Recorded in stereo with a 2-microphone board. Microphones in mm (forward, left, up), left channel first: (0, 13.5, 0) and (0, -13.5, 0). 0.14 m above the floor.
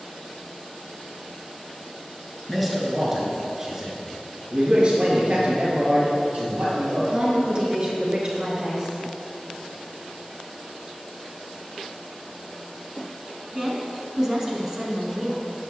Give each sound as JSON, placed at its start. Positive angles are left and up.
{"t": 2.5, "sound": "a man speaking", "side_deg": 0, "distance_m": 1.7}
{"t": 7.1, "sound": "a woman speaking", "side_deg": -35, "distance_m": 2.0}
{"t": 13.5, "sound": "a woman speaking", "side_deg": -20, "distance_m": 1.5}